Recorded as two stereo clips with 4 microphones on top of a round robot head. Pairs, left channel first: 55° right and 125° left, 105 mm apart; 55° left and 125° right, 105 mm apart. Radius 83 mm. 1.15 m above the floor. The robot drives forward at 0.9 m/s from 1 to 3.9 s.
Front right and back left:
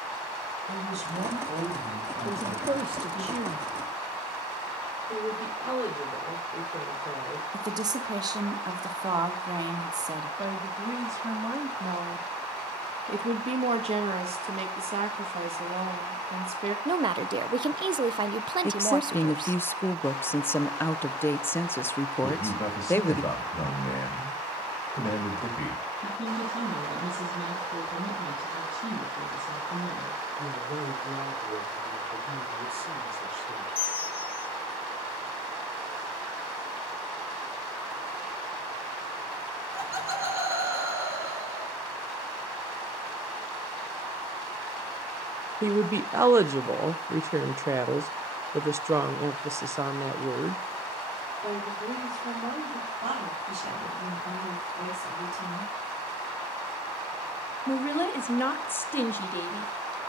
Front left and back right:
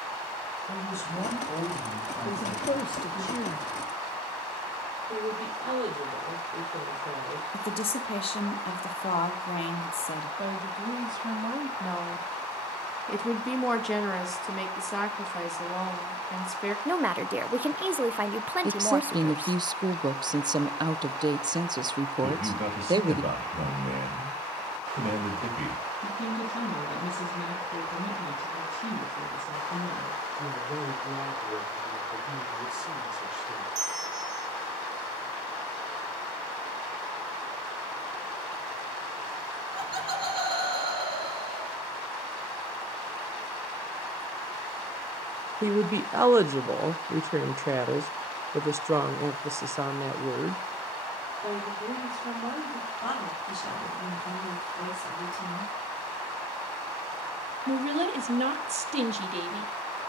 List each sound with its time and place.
0.7 s a woman speaking: 115° left, 7 m; by 3.2 s 130° left, 8 m
2.2 s a woman speaking: 60° left, 1.1 m; by 3.7 s 130° left, 1.2 m
5.1 s a woman speaking: 160° right, 5 m
7.5 s a woman speaking: 75° left, 1.9 m
10.4 s a woman speaking: 175° right, 2.5 m
11.8 s a woman speaking: 145° left, 2 m
16.9 s a woman speaking: 165° left, 0.7 m
18.6 s a woman speaking: 115° right, 0.8 m
22.2 s a man speaking: 115° right, 7 m
26.0 s a woman speaking: 85° left, 9.5 m
30.4 s a man speaking: 150° left, 4 m
33.8 s a bell: 125° right, 5 m
39.7 s laughter: 170° right, 4.5 m
45.6 s a woman speaking: straight behind, 0.7 m
51.4 s a woman speaking: straight behind, 4.5 m
53.0 s a woman speaking: 100° left, 9 m
57.7 s a woman speaking: 125° right, 1.9 m